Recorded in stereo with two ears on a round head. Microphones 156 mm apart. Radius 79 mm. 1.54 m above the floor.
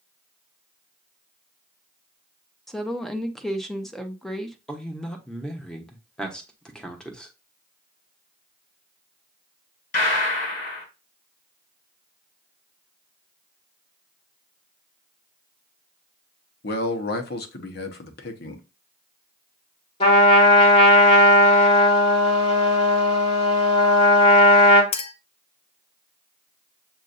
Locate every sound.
2.7 s a woman speaking: centre (ahead or behind), 0.6 m
4.7 s a man speaking: 5° left (ahead or behind), 0.9 m
9.9 s a gunshot: 60° left (ahead or behind), 3 m
16.6 s a man speaking: 65° left (ahead or behind), 1.1 m
20.0 s a trumpet: 35° left (ahead or behind), 1.4 m
24.9 s a clink: 35° left (ahead or behind), 0.6 m